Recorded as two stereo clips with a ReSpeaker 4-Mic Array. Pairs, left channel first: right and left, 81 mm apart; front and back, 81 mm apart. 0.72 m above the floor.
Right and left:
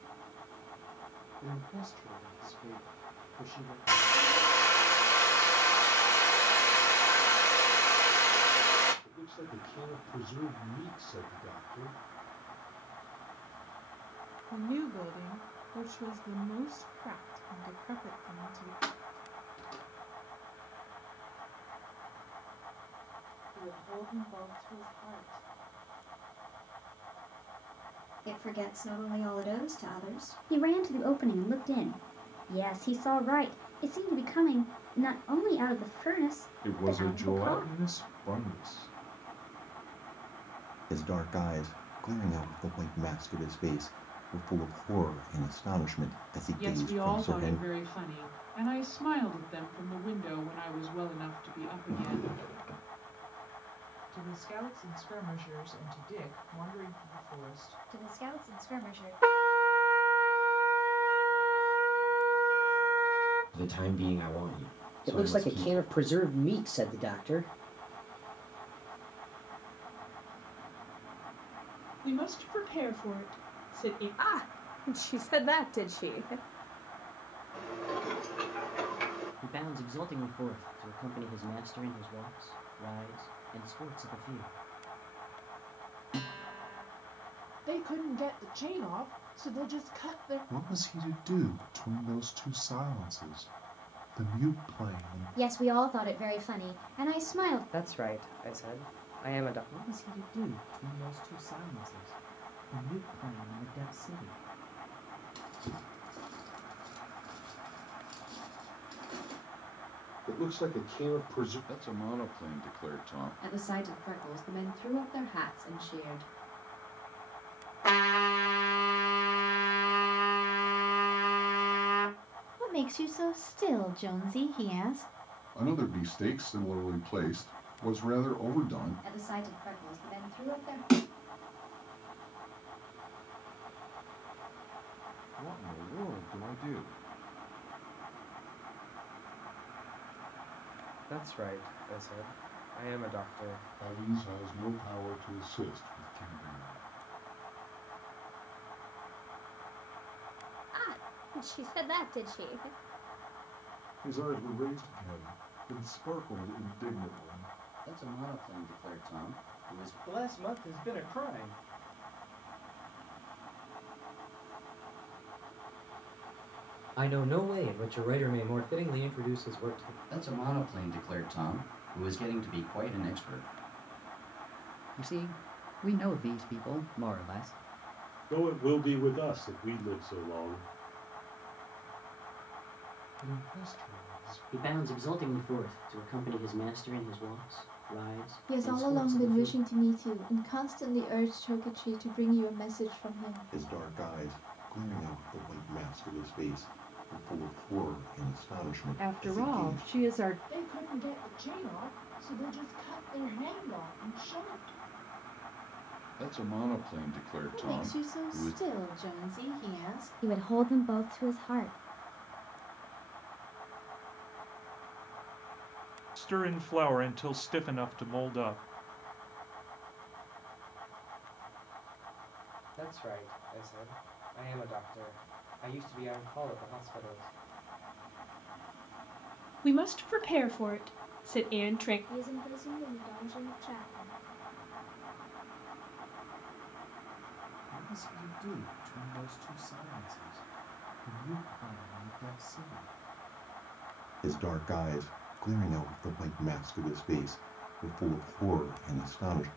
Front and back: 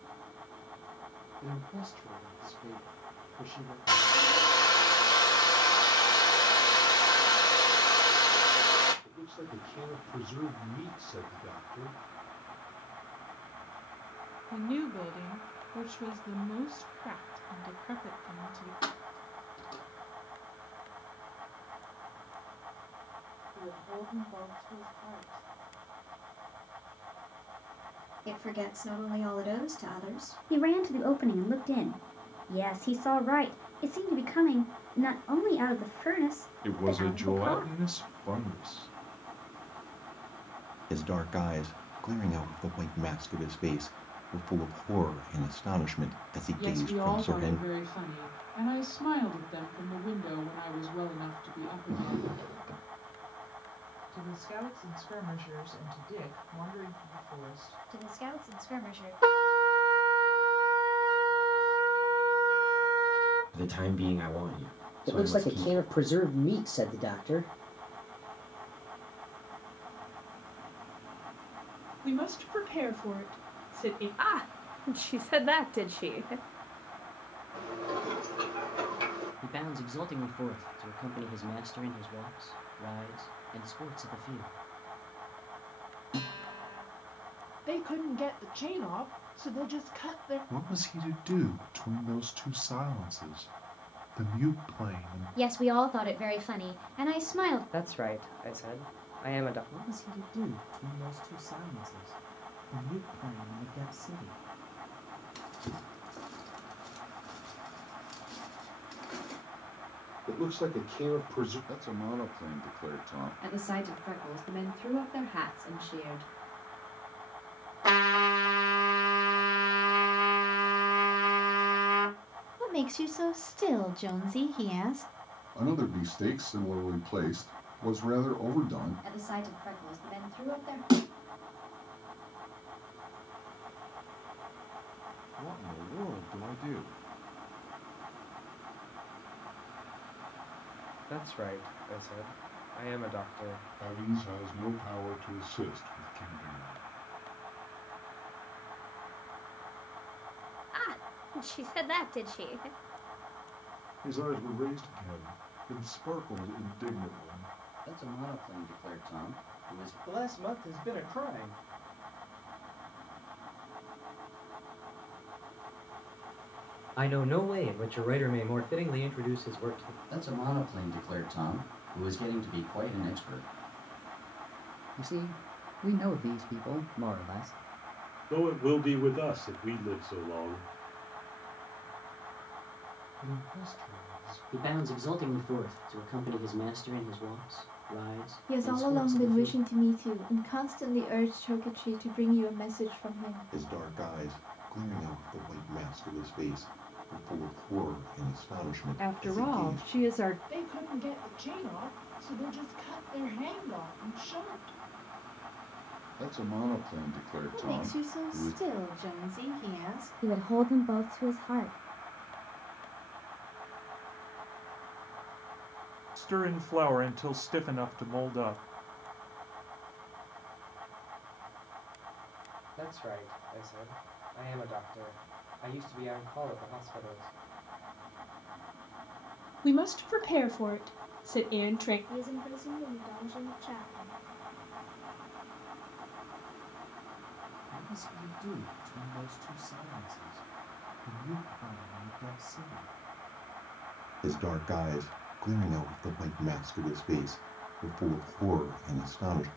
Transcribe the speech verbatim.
It impressed her that he spoke, for she recognized. "It looks like a can of preserved meat," said the doctor. The new building, which was the most cracked and decrepit thing to be he would hold him both to his heart. It forgets not only all it owes to others. He ran to the opening and looked in. Yes, he saw right. It seemed to be coming not only out of the furnace, it was but a gelatinous fungus. His dark eyes, glaring out of the white mask of his face, were full of horror and astonishment as he yes, gazed we from all Sir Henry. Very funny, and I smiled at them from the window when I was well enough to be up again. To the scouts and skirmishers and to Dick, wandering through the forest. To the scouts and skirmishers. For the time being, I want you. It so looks like a can of preserved meat, said the doctor. We must prepare for it, said Amy. Ah! She said that, did she? He bounds exultingly forth to accompany his master in his walks, rides, and sports at the field. They couldn't get the chain off, so they just cut their... What was he to do between those two silences? The mute playing and... Yes, we all thought it very funny, and I smiled. That's right, I said. I am a doctor. What was he to do between those two silences? The mute playing in the deaf city. It looks like a can of preserved... That's a monoplane, declared Tom. At the sight of Freckles, the men threw up their hats and cheered. What makes you so still, Jonesy? He asked. Another beefsteak, similarly placed, was rather overdone. At the sight of Freckles, the men threw up their hats. What in the world do I do? That's right, I said. I am a doctor. Evans has no power to assist with camping. Ah! She said that, did she? His eyes were raised again and sparkled indignantly. That's a monoplane, declared Tom. Who was... The last month has been a crime. I know no way in which a writer may more fittingly introduce his work to the... That's a monoplane, declared Tom, who is getting to be quite an expert. You see, we know these people, more or less. So it will be with us if we live so long. He bounds exultingly forth to accompany his master in his walks, rides... He has all along been wishing to meet you and constantly urged Chokichi to bring you a message from him. His dark eyes, glaring out of the white mask of his face, were full of horror and astonishment. After all, she is our... They couldn't get the chain off, so they just cut their hand off and shoved. That's a monoplane, declared Tom. What makes you so still, Jonesy? He asked. He would hold them both to his heart. Stir in flour until stiff enough to mold up. That's right, I said. I am a doctor. I used to be on call at the hospitals. We must prepare for it, said Anne Trank. He is imprisoned in the dungeon of Chapel. What was he to do between those two silences? The mute playing in the deaf city. His dark eyes, glaring out of the white mask of his face, were full of horror and astonishment.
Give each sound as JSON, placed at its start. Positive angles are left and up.
{"t": 1.4, "sound": "a man speaking", "azimuth_deg": 115, "distance_m": 1.2}
{"t": 3.9, "sound": "a drill", "azimuth_deg": -30, "distance_m": 0.8}
{"t": 9.0, "sound": "a man speaking", "azimuth_deg": -100, "distance_m": 2.5}
{"t": 14.5, "sound": "a woman speaking", "azimuth_deg": 70, "distance_m": 0.8}
{"t": 18.8, "sound": "keys jangling", "azimuth_deg": -15, "distance_m": 1.2}
{"t": 23.6, "sound": "a woman speaking", "azimuth_deg": 175, "distance_m": 1.7}
{"t": 28.2, "sound": "a woman speaking", "azimuth_deg": -140, "distance_m": 1.8}
{"t": 30.5, "sound": "a woman speaking", "azimuth_deg": -50, "distance_m": 0.8}
{"t": 36.6, "sound": "a man speaking", "azimuth_deg": -100, "distance_m": 0.9}
{"t": 40.9, "sound": "a man speaking", "azimuth_deg": -75, "distance_m": 0.7}
{"t": 46.6, "sound": "a woman speaking", "azimuth_deg": -20, "distance_m": 1.6}
{"t": 51.9, "sound": "a drawer", "azimuth_deg": -155, "distance_m": 0.6}
{"t": 54.1, "sound": "a woman speaking", "azimuth_deg": 180, "distance_m": 2.5}
{"t": 57.9, "sound": "a woman speaking", "azimuth_deg": 115, "distance_m": 1.0}
{"t": 59.2, "sound": "a trumpet", "azimuth_deg": 150, "distance_m": 0.5}
{"t": 63.5, "sound": "a man speaking", "azimuth_deg": -115, "distance_m": 2.5}
{"t": 65.1, "sound": "a man speaking", "azimuth_deg": -10, "distance_m": 0.6}
{"t": 72.0, "sound": "a woman speaking", "azimuth_deg": -120, "distance_m": 1.7}
{"t": 74.2, "sound": "a woman speaking", "azimuth_deg": -115, "distance_m": 0.6}
{"t": 77.5, "sound": "dishes clattering", "azimuth_deg": -175, "distance_m": 1.6}
{"t": 79.4, "sound": "a man speaking", "azimuth_deg": 75, "distance_m": 0.9}
{"t": 86.1, "sound": "a guitar", "azimuth_deg": 170, "distance_m": 1.7}
{"t": 87.7, "sound": "a woman speaking", "azimuth_deg": 70, "distance_m": 0.8}
{"t": 90.5, "sound": "a man speaking", "azimuth_deg": 110, "distance_m": 0.9}
{"t": 95.4, "sound": "a woman speaking", "azimuth_deg": 110, "distance_m": 0.9}
{"t": 97.7, "sound": "a man speaking", "azimuth_deg": -45, "distance_m": 0.6}
{"t": 99.7, "sound": "a man speaking", "azimuth_deg": 155, "distance_m": 0.7}
{"t": 105.3, "sound": "a drawer", "azimuth_deg": 95, "distance_m": 1.8}
{"t": 110.3, "sound": "a man speaking", "azimuth_deg": -120, "distance_m": 2.0}
{"t": 111.7, "sound": "a man speaking", "azimuth_deg": -160, "distance_m": 0.7}
{"t": 113.4, "sound": "a woman speaking", "azimuth_deg": -115, "distance_m": 1.8}
{"t": 117.8, "sound": "a trumpet", "azimuth_deg": -145, "distance_m": 1.8}
{"t": 122.6, "sound": "a woman speaking", "azimuth_deg": -55, "distance_m": 0.6}
{"t": 125.5, "sound": "a man speaking", "azimuth_deg": -160, "distance_m": 1.4}
{"t": 129.0, "sound": "a woman speaking", "azimuth_deg": 140, "distance_m": 2.0}
{"t": 130.9, "sound": "a snare drum", "azimuth_deg": -175, "distance_m": 1.2}
{"t": 135.4, "sound": "a man speaking", "azimuth_deg": -55, "distance_m": 0.6}
{"t": 141.1, "sound": "a man speaking", "azimuth_deg": 50, "distance_m": 0.7}
{"t": 143.8, "sound": "a man speaking", "azimuth_deg": -75, "distance_m": 1.5}
{"t": 150.7, "sound": "a woman speaking", "azimuth_deg": 80, "distance_m": 0.6}
{"t": 154.0, "sound": "a man speaking", "azimuth_deg": -100, "distance_m": 1.1}
{"t": 157.8, "sound": "a man speaking", "azimuth_deg": 65, "distance_m": 1.7}
{"t": 160.1, "sound": "a man speaking", "azimuth_deg": -155, "distance_m": 1.9}
{"t": 167.0, "sound": "a man speaking", "azimuth_deg": 70, "distance_m": 1.4}
{"t": 170.1, "sound": "a man speaking", "azimuth_deg": 170, "distance_m": 2.5}
{"t": 175.0, "sound": "a man speaking", "azimuth_deg": -170, "distance_m": 0.7}
{"t": 178.3, "sound": "a man speaking", "azimuth_deg": -115, "distance_m": 2.0}
{"t": 183.2, "sound": "a man speaking", "azimuth_deg": 180, "distance_m": 3.0}
{"t": 184.5, "sound": "a man speaking", "azimuth_deg": -155, "distance_m": 2.0}
{"t": 188.5, "sound": "a woman speaking", "azimuth_deg": -55, "distance_m": 0.9}
{"t": 193.5, "sound": "a man speaking", "azimuth_deg": -145, "distance_m": 1.8}
{"t": 199.0, "sound": "a woman speaking", "azimuth_deg": 45, "distance_m": 0.5}
{"t": 200.5, "sound": "a woman speaking", "azimuth_deg": -115, "distance_m": 2.5}
{"t": 206.2, "sound": "a man speaking", "azimuth_deg": 170, "distance_m": 1.0}
{"t": 207.5, "sound": "a woman speaking", "azimuth_deg": -120, "distance_m": 1.3}
{"t": 210.2, "sound": "a woman speaking", "azimuth_deg": -170, "distance_m": 0.5}
{"t": 216.2, "sound": "a man speaking", "azimuth_deg": -175, "distance_m": 0.7}
{"t": 222.8, "sound": "a man speaking", "azimuth_deg": -165, "distance_m": 1.8}
{"t": 229.6, "sound": "a woman speaking", "azimuth_deg": -15, "distance_m": 0.9}
{"t": 232.1, "sound": "a woman speaking", "azimuth_deg": -60, "distance_m": 1.1}
{"t": 237.7, "sound": "a man speaking", "azimuth_deg": 170, "distance_m": 1.2}
{"t": 244.2, "sound": "a man speaking", "azimuth_deg": -140, "distance_m": 0.8}